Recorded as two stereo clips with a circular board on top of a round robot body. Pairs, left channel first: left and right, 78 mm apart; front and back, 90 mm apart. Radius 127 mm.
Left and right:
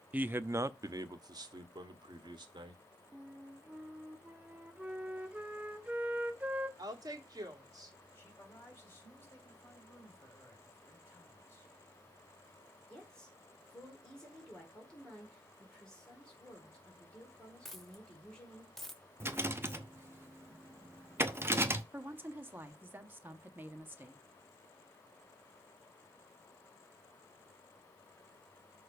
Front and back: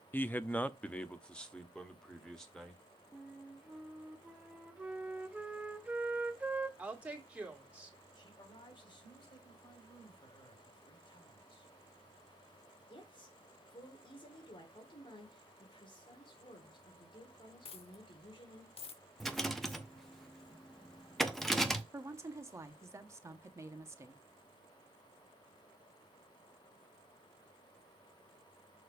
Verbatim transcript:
He had not been able to sleep on the previous night. I'll take Jones. She arrives as soon as they can find room for her at the Three Towers. Yes, full easily do I call to mind the precise words of the dear promise we made to usually. For once in his life, Zeb Stump had made a mistake.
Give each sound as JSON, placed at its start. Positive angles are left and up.
{"t": 0.1, "sound": "a man speaking", "azimuth_deg": -40, "distance_m": 0.7}
{"t": 3.1, "sound": "a flute", "azimuth_deg": -130, "distance_m": 0.9}
{"t": 6.8, "sound": "a woman speaking", "azimuth_deg": -110, "distance_m": 2.5}
{"t": 8.2, "sound": "a man speaking", "azimuth_deg": 30, "distance_m": 3.0}
{"t": 12.9, "sound": "a woman speaking", "azimuth_deg": 10, "distance_m": 2.5}
{"t": 17.6, "sound": "a dropped coin", "azimuth_deg": 5, "distance_m": 0.7}
{"t": 19.2, "sound": "a rattle", "azimuth_deg": -85, "distance_m": 1.0}
{"t": 21.9, "sound": "a woman speaking", "azimuth_deg": -140, "distance_m": 1.2}